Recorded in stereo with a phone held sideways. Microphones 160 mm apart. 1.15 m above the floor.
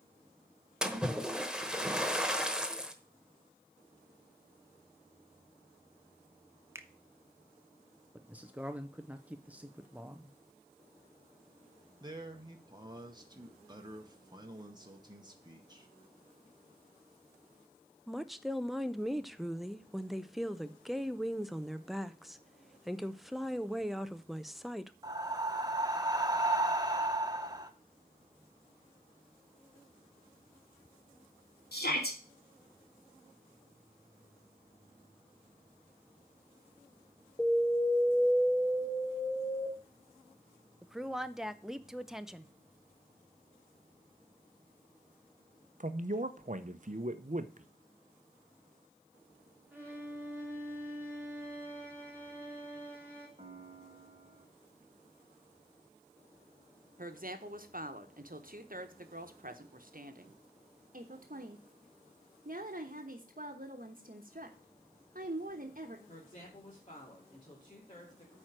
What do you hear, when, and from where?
0.8 s a splash: 5° right (ahead or behind), 1.0 m
6.8 s a finger snap: 15° right (ahead or behind), 0.8 m
8.2 s a man speaking: 10° right (ahead or behind), 0.6 m
12.0 s a man speaking: 25° right (ahead or behind), 0.9 m
18.1 s a woman speaking: centre (ahead or behind), 0.6 m
25.0 s breathing: 25° right (ahead or behind), 0.9 m
31.7 s a shout: 80° left, 2.5 m
37.4 s an alarm: 15° left (ahead or behind), 2.5 m
40.8 s a woman speaking: 5° right (ahead or behind), 0.6 m
45.8 s a man speaking: 50° right (ahead or behind), 0.8 m
49.7 s a violin: 15° right (ahead or behind), 2.5 m
53.4 s a piano: 40° right (ahead or behind), 1.5 m
57.0 s a woman speaking: 60° right (ahead or behind), 1.1 m
60.9 s a woman speaking: 60° right (ahead or behind), 1.1 m
66.1 s a woman speaking: 30° left (ahead or behind), 3 m